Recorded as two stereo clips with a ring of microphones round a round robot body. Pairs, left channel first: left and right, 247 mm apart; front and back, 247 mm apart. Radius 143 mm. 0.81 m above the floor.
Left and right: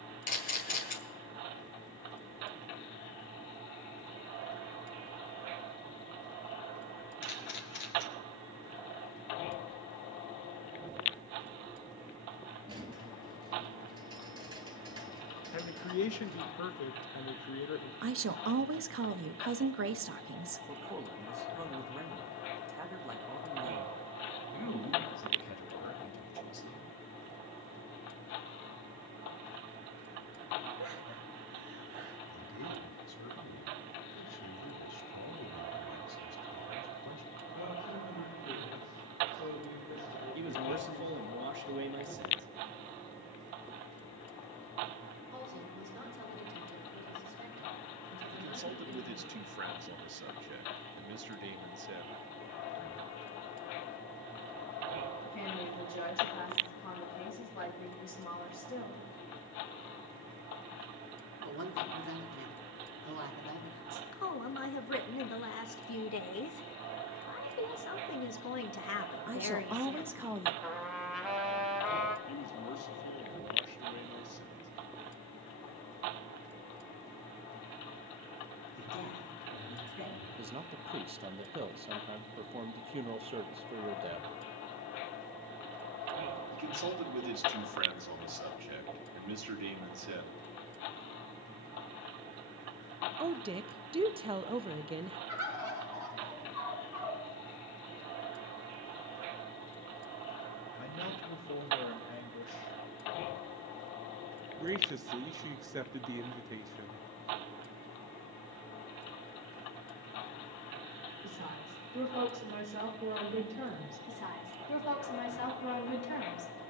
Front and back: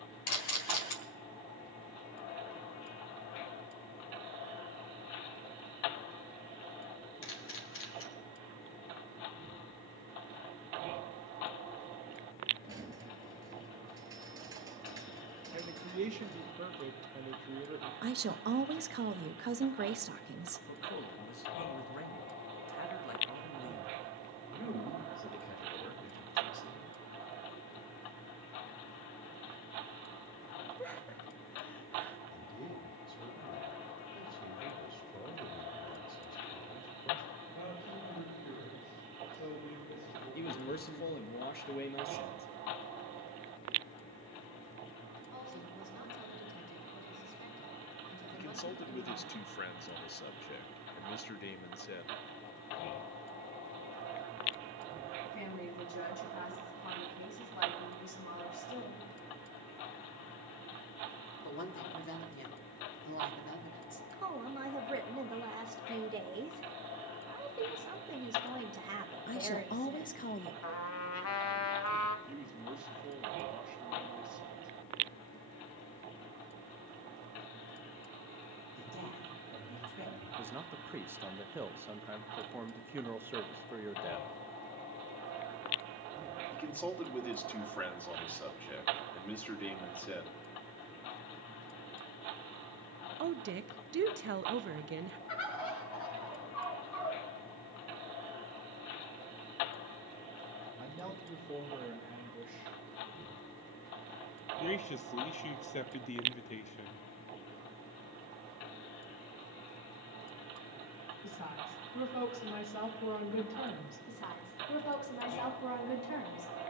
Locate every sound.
0.3 s a camera shutter: 25° left, 1.9 m
7.2 s a camera shutter: 40° left, 1.8 m
12.6 s a squeak: 130° right, 0.8 m
15.5 s a man speaking: 120° left, 0.7 m
18.0 s a woman speaking: 130° right, 0.9 m
20.7 s a man speaking: 15° right, 1.2 m
24.5 s a man speaking: 60° left, 4 m
30.8 s laughter: 85° right, 1.4 m
32.3 s a man speaking: 75° left, 3 m
37.5 s a man speaking: 45° left, 4.5 m
40.3 s a man speaking: 50° right, 0.9 m
45.3 s a woman speaking: 10° right, 7.5 m
48.3 s a man speaking: 50° right, 0.6 m
55.2 s a woman speaking: 30° left, 5 m
61.4 s a woman speaking: 45° right, 2 m
64.1 s a woman speaking: 105° left, 1.5 m
69.3 s a woman speaking: 15° right, 1.0 m
70.6 s a trumpet: straight ahead, 1.3 m
72.3 s a man speaking: 95° left, 1.7 m
78.8 s a woman speaking: 35° left, 7 m
80.4 s a man speaking: 110° right, 0.7 m
86.5 s a man speaking: 85° right, 1.8 m
93.2 s a woman speaking: 155° right, 0.7 m
95.3 s a bird: 10° right, 6.5 m
100.8 s a man speaking: 95° left, 1.3 m
104.6 s a man speaking: 30° right, 0.6 m
111.2 s a woman speaking: 25° right, 2.5 m
114.1 s a woman speaking: 35° left, 5 m